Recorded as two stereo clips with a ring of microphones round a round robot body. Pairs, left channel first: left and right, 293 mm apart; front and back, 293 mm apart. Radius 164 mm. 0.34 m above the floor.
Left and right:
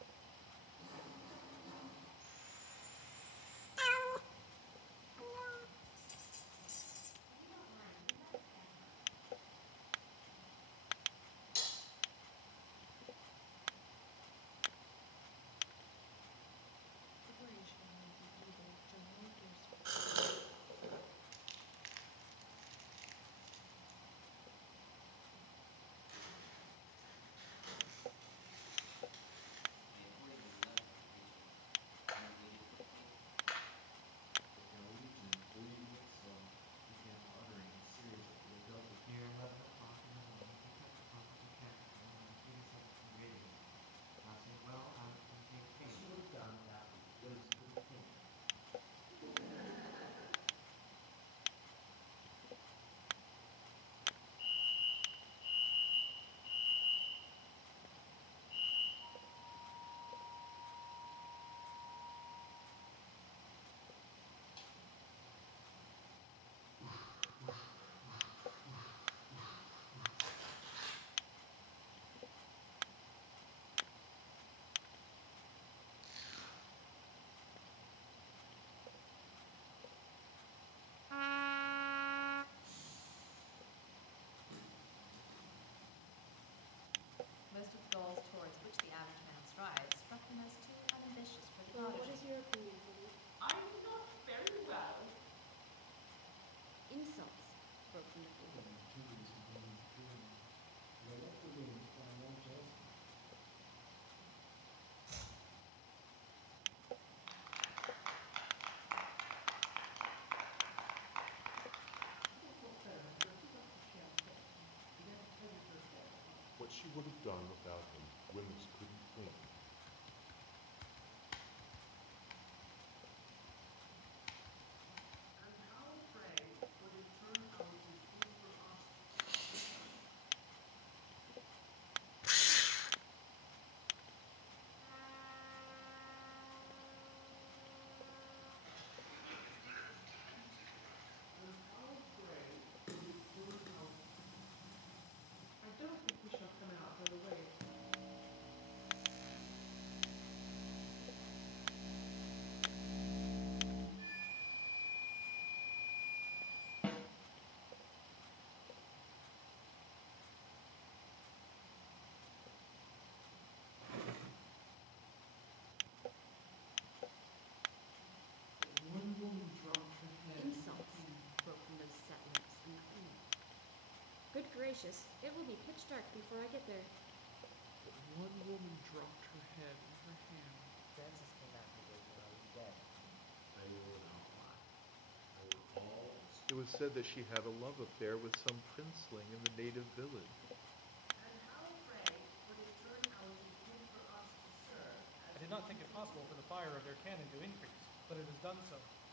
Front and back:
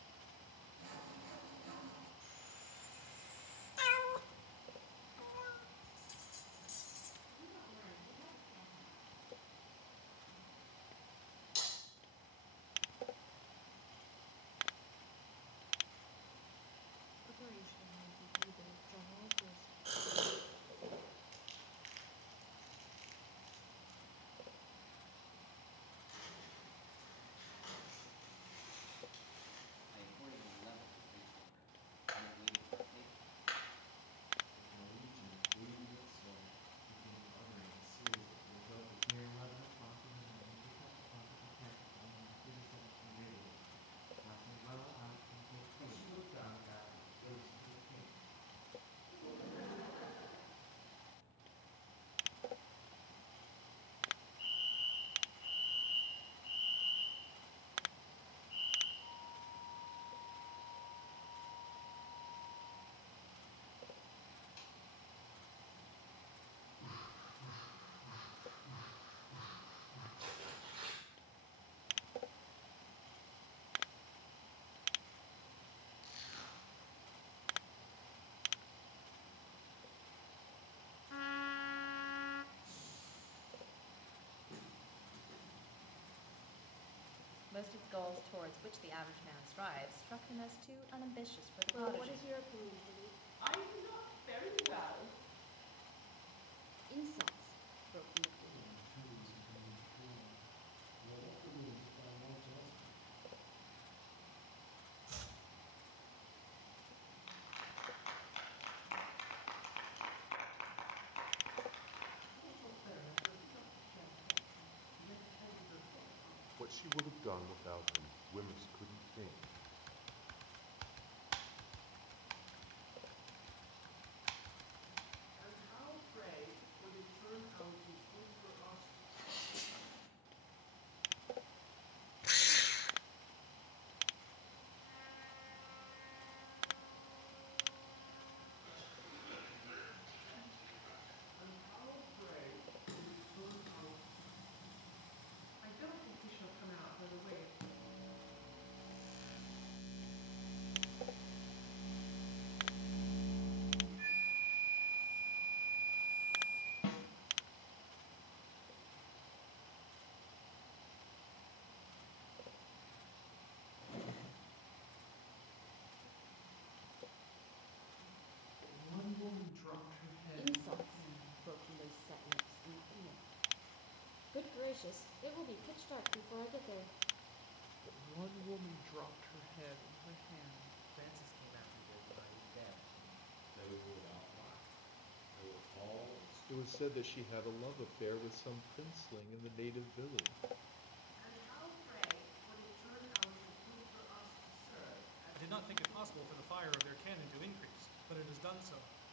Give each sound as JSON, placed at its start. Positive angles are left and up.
{"t": 0.8, "sound": "sawing", "azimuth_deg": -170, "distance_m": 3.5}
{"t": 2.2, "sound": "sawing", "azimuth_deg": -35, "distance_m": 7.5}
{"t": 3.8, "sound": "a cat meowing", "azimuth_deg": 0, "distance_m": 0.7}
{"t": 5.8, "sound": "a bell", "azimuth_deg": 30, "distance_m": 1.1}
{"t": 7.3, "sound": "a woman speaking", "azimuth_deg": -95, "distance_m": 7.5}
{"t": 11.6, "sound": "breaking glass", "azimuth_deg": 30, "distance_m": 5.5}
{"t": 17.2, "sound": "a woman speaking", "azimuth_deg": 75, "distance_m": 1.5}
{"t": 19.9, "sound": "a gasp", "azimuth_deg": -110, "distance_m": 2.0}
{"t": 21.3, "sound": "crumpling", "azimuth_deg": -110, "distance_m": 1.4}
{"t": 26.1, "sound": "footsteps", "azimuth_deg": -30, "distance_m": 8.0}
{"t": 29.9, "sound": "a man speaking", "azimuth_deg": 75, "distance_m": 3.0}
{"t": 32.1, "sound": "a clap", "azimuth_deg": 45, "distance_m": 3.5}
{"t": 34.6, "sound": "a man speaking", "azimuth_deg": 5, "distance_m": 6.0}
{"t": 39.1, "sound": "a man speaking", "azimuth_deg": -80, "distance_m": 3.5}
{"t": 45.8, "sound": "a man speaking", "azimuth_deg": 20, "distance_m": 7.0}
{"t": 49.1, "sound": "laughter", "azimuth_deg": -35, "distance_m": 4.5}
{"t": 54.4, "sound": "a fire alarm", "azimuth_deg": 40, "distance_m": 6.5}
{"t": 59.0, "sound": "a flute", "azimuth_deg": -5, "distance_m": 9.5}
{"t": 64.6, "sound": "a snare drum", "azimuth_deg": 20, "distance_m": 2.5}
{"t": 66.8, "sound": "breathing", "azimuth_deg": -20, "distance_m": 7.0}
{"t": 70.2, "sound": "tearing paper", "azimuth_deg": -105, "distance_m": 4.0}
{"t": 76.0, "sound": "crushing", "azimuth_deg": -35, "distance_m": 5.5}
{"t": 81.1, "sound": "a trumpet", "azimuth_deg": -50, "distance_m": 0.6}
{"t": 82.5, "sound": "laughter", "azimuth_deg": -75, "distance_m": 4.0}
{"t": 84.5, "sound": "a running tap", "azimuth_deg": -70, "distance_m": 8.0}
{"t": 87.5, "sound": "a woman speaking", "azimuth_deg": 95, "distance_m": 1.9}
{"t": 91.7, "sound": "a woman speaking", "azimuth_deg": -80, "distance_m": 1.4}
{"t": 93.4, "sound": "a woman speaking", "azimuth_deg": -65, "distance_m": 5.0}
{"t": 96.9, "sound": "a woman speaking", "azimuth_deg": -135, "distance_m": 1.1}
{"t": 98.4, "sound": "a man speaking", "azimuth_deg": -25, "distance_m": 8.5}
{"t": 105.1, "sound": "chopping", "azimuth_deg": -140, "distance_m": 1.8}
{"t": 107.3, "sound": "a clap", "azimuth_deg": -70, "distance_m": 3.0}
{"t": 112.3, "sound": "a man speaking", "azimuth_deg": -30, "distance_m": 5.5}
{"t": 116.6, "sound": "a man speaking", "azimuth_deg": 125, "distance_m": 1.4}
{"t": 119.4, "sound": "typing on a keyboard", "azimuth_deg": 155, "distance_m": 0.5}
{"t": 125.4, "sound": "a man speaking", "azimuth_deg": -55, "distance_m": 6.5}
{"t": 129.1, "sound": "a sneeze", "azimuth_deg": -30, "distance_m": 9.5}
{"t": 132.2, "sound": "a drill", "azimuth_deg": 50, "distance_m": 0.6}
{"t": 134.8, "sound": "a trumpet", "azimuth_deg": -10, "distance_m": 7.0}
{"t": 138.6, "sound": "a cough", "azimuth_deg": -100, "distance_m": 6.5}
{"t": 141.3, "sound": "a man speaking", "azimuth_deg": -30, "distance_m": 4.0}
{"t": 142.9, "sound": "a running tap", "azimuth_deg": 10, "distance_m": 4.0}
{"t": 145.6, "sound": "a woman speaking", "azimuth_deg": 20, "distance_m": 7.0}
{"t": 147.6, "sound": "a microwave", "azimuth_deg": -35, "distance_m": 2.0}
{"t": 154.0, "sound": "a flute", "azimuth_deg": -165, "distance_m": 2.5}
{"t": 156.8, "sound": "a snare drum", "azimuth_deg": 5, "distance_m": 0.9}
{"t": 163.8, "sound": "a drawer", "azimuth_deg": -70, "distance_m": 0.8}
{"t": 168.6, "sound": "a woman speaking", "azimuth_deg": -20, "distance_m": 5.5}
{"t": 170.4, "sound": "a woman speaking", "azimuth_deg": -110, "distance_m": 1.3}
{"t": 174.3, "sound": "a woman speaking", "azimuth_deg": -65, "distance_m": 1.0}
{"t": 177.8, "sound": "a woman speaking", "azimuth_deg": -95, "distance_m": 1.1}
{"t": 180.9, "sound": "a man speaking", "azimuth_deg": 165, "distance_m": 2.0}
{"t": 183.6, "sound": "a man speaking", "azimuth_deg": -60, "distance_m": 4.5}
{"t": 186.5, "sound": "a man speaking", "azimuth_deg": -10, "distance_m": 0.8}
{"t": 191.2, "sound": "a man speaking", "azimuth_deg": -50, "distance_m": 6.0}
{"t": 195.3, "sound": "a man speaking", "azimuth_deg": -175, "distance_m": 1.3}